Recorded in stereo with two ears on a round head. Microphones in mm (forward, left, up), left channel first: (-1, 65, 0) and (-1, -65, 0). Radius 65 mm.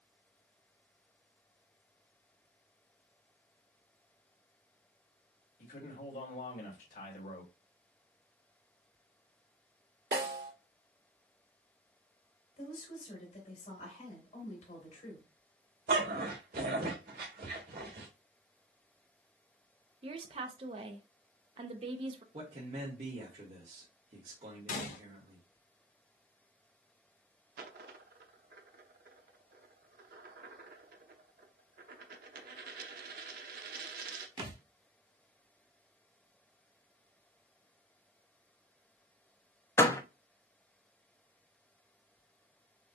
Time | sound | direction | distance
5.6 | a man speaking | 60° left (ahead or behind) | 2 m
10.1 | a snare drum | 70° right (ahead or behind) | 2.5 m
12.6 | a woman speaking | 55° left (ahead or behind) | 3.5 m
15.9 | a dog barking | 65° right (ahead or behind) | 1.4 m
20.0 | a woman speaking | 40° right (ahead or behind) | 0.7 m
22.3 | a man speaking | 45° right (ahead or behind) | 1.3 m
24.7 | a gunshot | 55° left (ahead or behind) | 0.7 m
27.6 | a dropped coin | 65° right (ahead or behind) | 0.7 m
34.4 | a thud | 30° right (ahead or behind) | 1.2 m
39.8 | a door slam | 15° left (ahead or behind) | 0.6 m